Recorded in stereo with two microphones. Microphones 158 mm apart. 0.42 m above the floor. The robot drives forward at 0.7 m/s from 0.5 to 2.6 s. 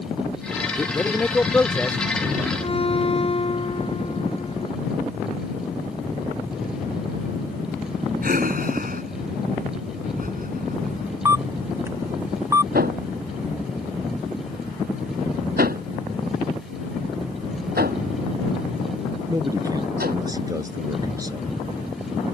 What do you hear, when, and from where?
0.8 s a man speaking: 15° left (ahead or behind); by 2.5 s 10° left (ahead or behind)
2.6 s a violin: 35° left (ahead or behind)
8.2 s breathing: 65° right (ahead or behind)
11.2 s a camera shutter: 20° right (ahead or behind)
12.8 s hammering: 75° right (ahead or behind)
19.3 s a man speaking: 25° right (ahead or behind)